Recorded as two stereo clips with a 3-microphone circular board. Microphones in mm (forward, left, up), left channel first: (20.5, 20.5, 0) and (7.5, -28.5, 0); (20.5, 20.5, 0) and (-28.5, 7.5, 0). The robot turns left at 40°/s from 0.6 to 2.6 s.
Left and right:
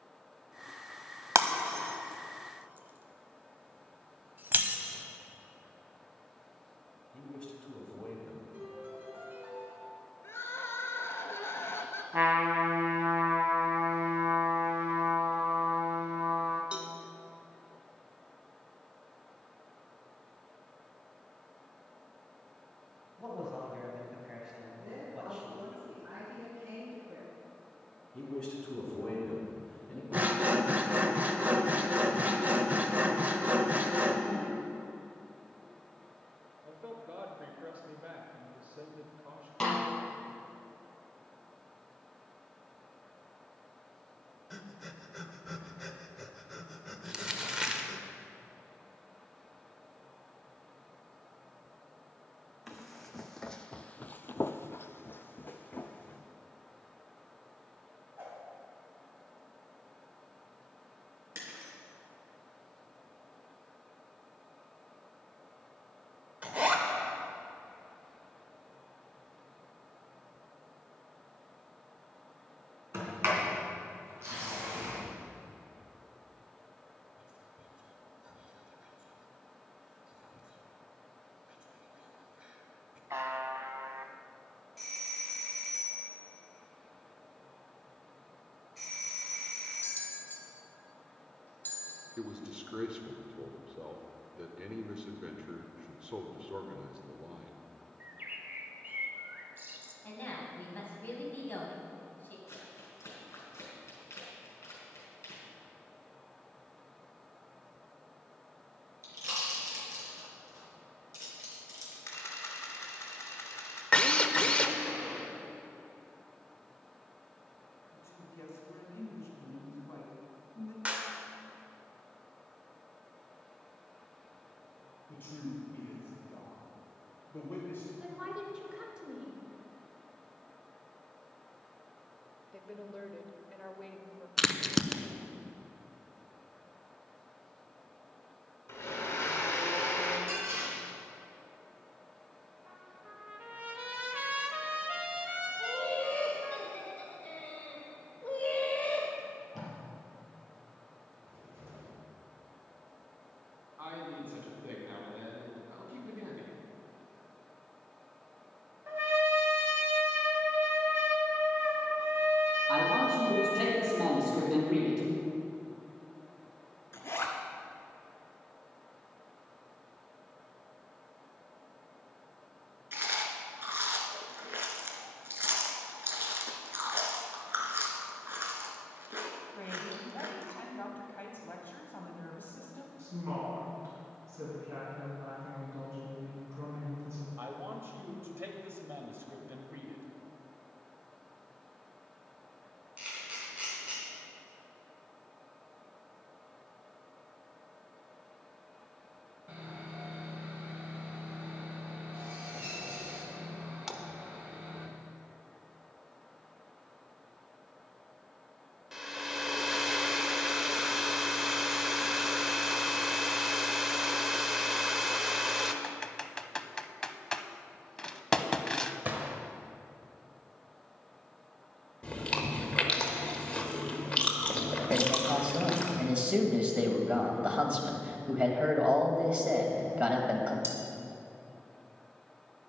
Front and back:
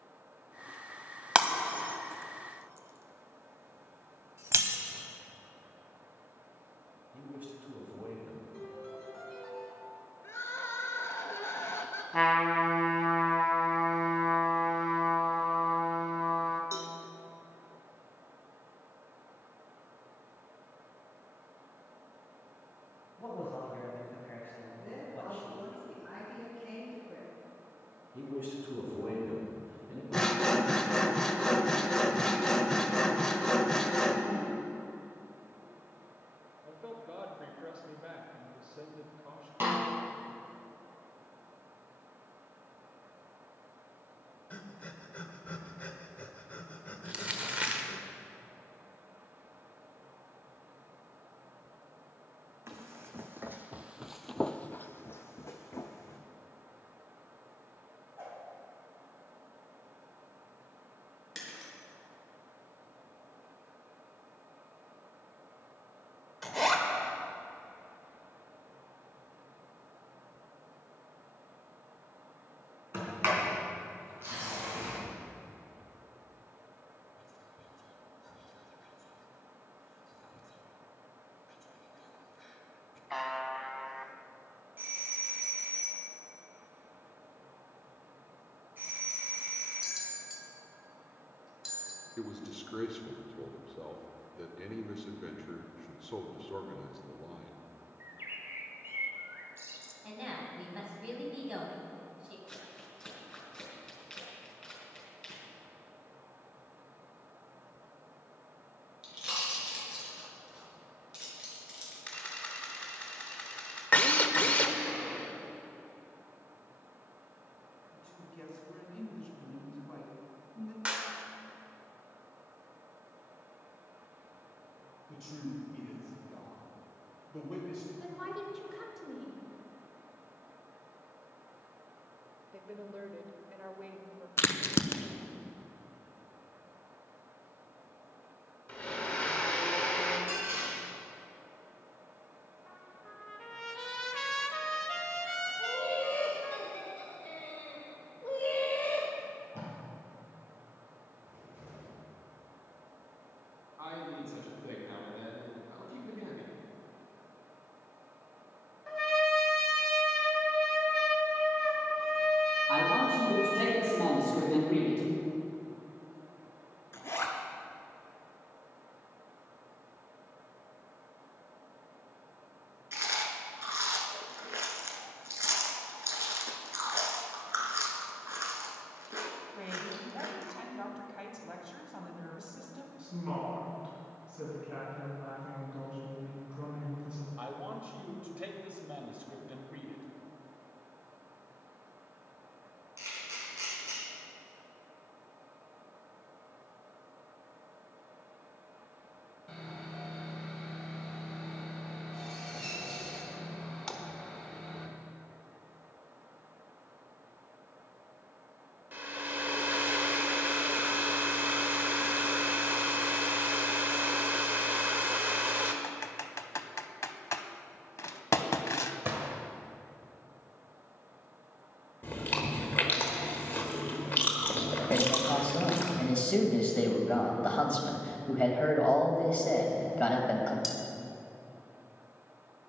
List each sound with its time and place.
1.4 s breaking glass: 100° right, 0.9 m; by 4.8 s 150° right, 0.9 m
7.1 s a man speaking: 145° left, 2 m
8.5 s a piano: 65° right, 4.5 m
10.2 s crying: 45° left, 1.0 m
12.1 s a trumpet: 75° right, 1.9 m
16.7 s a cowbell: 170° right, 1.2 m
23.2 s a man speaking: 30° right, 2 m
24.8 s a woman speaking: 95° right, 4 m
28.1 s a man speaking: 150° left, 4.5 m
30.1 s sawing: 60° right, 0.8 m
36.6 s a man speaking: 125° right, 0.9 m
39.6 s a snare drum: 150° left, 4 m
44.5 s breathing: 15° right, 0.8 m
47.0 s crumpling: 160° right, 1.1 m
52.7 s running footsteps: 165° left, 1.3 m; by 56.2 s 20° left, 1.5 m
58.2 s a whoosh: 140° right, 3 m
61.4 s breaking glass: 75° right, 4 m
66.4 s a zipper: 75° right, 1.4 m
72.9 s a sliding door: 130° right, 3 m
77.2 s whispering: 65° right, 1.0 m
83.1 s a buzzer: 80° right, 0.7 m
84.8 s a doorbell: 165° left, 1.9 m
89.8 s a bell: 115° left, 2 m
92.2 s a man speaking: 100° right, 0.8 m
98.0 s a bird: 145° right, 1.0 m
100.0 s a woman speaking: 125° left, 3 m
102.5 s crumpling: 90° left, 4.5 m
109.0 s a pop: 95° right, 4 m
112.1 s a camera shutter: 80° left, 2.5 m
113.9 s a drill: 30° left, 0.8 m
117.9 s a woman speaking: 85° left, 3 m
120.8 s a clap: 130° right, 1.2 m
125.1 s a man speaking: 100° left, 1.8 m
128.0 s a woman speaking: 100° right, 1.3 m
132.5 s a woman speaking: 160° left, 1.0 m
134.4 s a crack: 10° right, 0.6 m
138.7 s a blender: 75° left, 2 m
140.3 s dishes clattering: 130° right, 2.5 m
142.7 s a trumpet: 60° right, 1.3 m
145.6 s laughter: 35° left, 1.9 m
149.2 s tape being pulled: 165° left, 4 m
151.2 s a cupboard door: 120° right, 2.5 m
153.8 s a man speaking: 150° right, 3 m
158.9 s a trumpet: 75° right, 1.6 m
162.7 s a man speaking: 55° right, 2.5 m
166.9 s a zipper: 45° left, 1.3 m
172.9 s chewing: 145° right, 1.3 m
179.5 s a woman speaking: 120° left, 2 m
183.0 s a woman speaking: 100° right, 4 m
187.4 s a man speaking: 115° right, 1.5 m
193.0 s a camera shutter: 170° right, 3.5 m
199.5 s sawing: 65° right, 2 m
203.9 s a splash: 40° right, 1.0 m
208.9 s a hair dryer: 175° left, 0.8 m
215.8 s typing on a keyboard: straight ahead, 0.6 m
219.1 s a gunshot: 145° right, 1.1 m
222.0 s chewing: 20° left, 1.3 m
224.9 s a man speaking: 45° right, 1.7 m
230.6 s cutlery clinking: 85° right, 1.5 m